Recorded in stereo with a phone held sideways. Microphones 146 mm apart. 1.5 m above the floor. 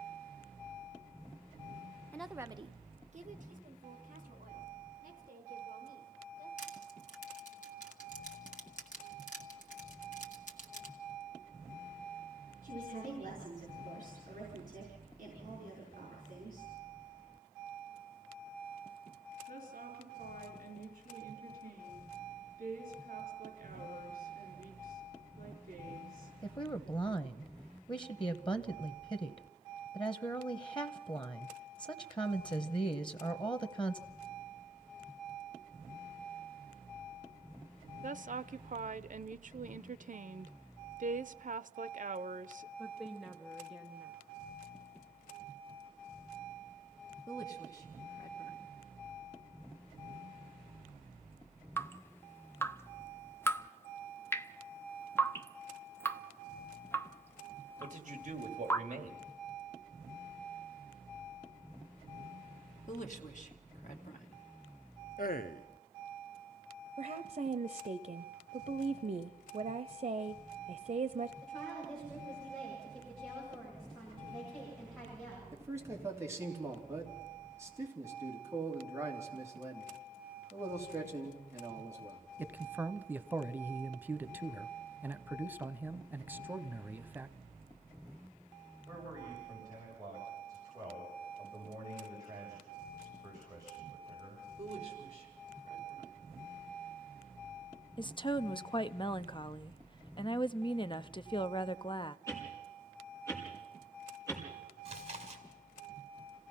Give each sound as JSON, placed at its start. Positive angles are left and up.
{"t": 2.1, "sound": "a woman speaking", "side_deg": 15, "distance_m": 0.7}
{"t": 6.6, "sound": "crushing", "side_deg": 55, "distance_m": 1.5}
{"t": 12.6, "sound": "a woman speaking", "side_deg": -65, "distance_m": 5.5}
{"t": 19.5, "sound": "a woman speaking", "side_deg": -65, "distance_m": 5.0}
{"t": 26.4, "sound": "a woman speaking", "side_deg": 30, "distance_m": 0.8}
{"t": 38.0, "sound": "a woman speaking", "side_deg": -60, "distance_m": 0.5}
{"t": 42.8, "sound": "a woman speaking", "side_deg": -5, "distance_m": 1.1}
{"t": 47.3, "sound": "a woman speaking", "side_deg": 25, "distance_m": 1.9}
{"t": 51.8, "sound": "dripping", "side_deg": 15, "distance_m": 0.7}
{"t": 57.8, "sound": "a man speaking", "side_deg": -55, "distance_m": 2.5}
{"t": 62.9, "sound": "a woman speaking", "side_deg": 55, "distance_m": 2.0}
{"t": 65.2, "sound": "a man speaking", "side_deg": 75, "distance_m": 0.8}
{"t": 67.0, "sound": "a woman speaking", "side_deg": -55, "distance_m": 0.6}
{"t": 71.4, "sound": "a woman speaking", "side_deg": 5, "distance_m": 9.0}
{"t": 75.5, "sound": "a man speaking", "side_deg": -20, "distance_m": 3.0}
{"t": 82.4, "sound": "a man speaking", "side_deg": -10, "distance_m": 0.5}
{"t": 88.9, "sound": "a man speaking", "side_deg": -25, "distance_m": 6.0}
{"t": 94.6, "sound": "a woman speaking", "side_deg": -45, "distance_m": 4.5}
{"t": 98.0, "sound": "a woman speaking", "side_deg": 35, "distance_m": 0.5}
{"t": 102.3, "sound": "a whoosh", "side_deg": 20, "distance_m": 5.5}
{"t": 104.8, "sound": "chewing", "side_deg": -45, "distance_m": 3.0}